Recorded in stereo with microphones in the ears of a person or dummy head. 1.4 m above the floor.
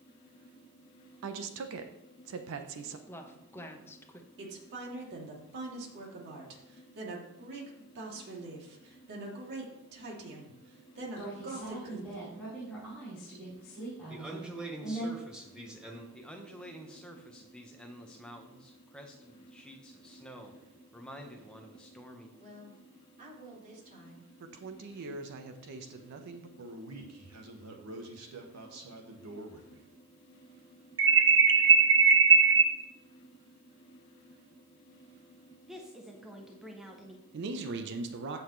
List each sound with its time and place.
1.2 s a woman speaking: 75° right (ahead or behind), 1.0 m
3.1 s a woman speaking: 15° left (ahead or behind), 1.3 m
4.4 s a woman speaking: 60° right (ahead or behind), 3 m
11.2 s a woman speaking: 5° left (ahead or behind), 4.5 m
14.1 s a man speaking: 5° right (ahead or behind), 2.5 m
16.1 s a man speaking: 5° left (ahead or behind), 1.3 m
22.4 s a woman speaking: 45° right (ahead or behind), 4.5 m
24.4 s a woman speaking: 60° right (ahead or behind), 1.2 m
26.6 s a man speaking: 85° right, 2.0 m
31.0 s an alarm: 25° right (ahead or behind), 1.2 m
35.7 s a woman speaking: 5° right (ahead or behind), 0.9 m
37.3 s a man speaking: 65° right (ahead or behind), 1.0 m